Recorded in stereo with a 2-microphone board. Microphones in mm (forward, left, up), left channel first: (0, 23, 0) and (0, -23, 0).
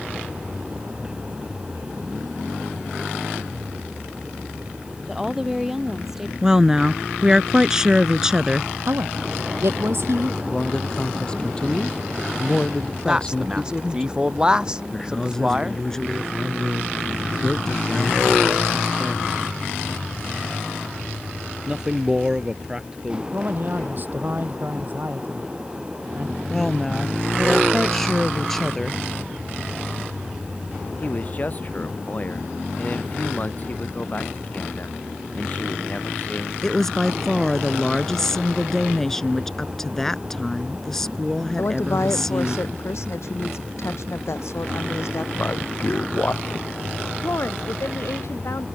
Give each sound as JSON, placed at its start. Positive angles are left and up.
{"t": 5.1, "sound": "a woman speaking", "side_deg": -10}
{"t": 6.4, "sound": "a woman speaking", "side_deg": -15}
{"t": 8.9, "sound": "a woman speaking", "side_deg": -70}
{"t": 10.5, "sound": "a man speaking", "side_deg": 20}
{"t": 13.1, "sound": "a man speaking", "side_deg": -20}
{"t": 14.9, "sound": "a man speaking", "side_deg": 10}
{"t": 21.7, "sound": "a man speaking", "side_deg": -15}
{"t": 23.3, "sound": "a man speaking", "side_deg": -40}
{"t": 26.5, "sound": "a woman speaking", "side_deg": 5}
{"t": 31.0, "sound": "a man speaking", "side_deg": 35}
{"t": 36.6, "sound": "a woman speaking", "side_deg": 10}
{"t": 41.6, "sound": "a woman speaking", "side_deg": 75}
{"t": 45.4, "sound": "a man speaking", "side_deg": 50}
{"t": 47.2, "sound": "a woman speaking", "side_deg": 70}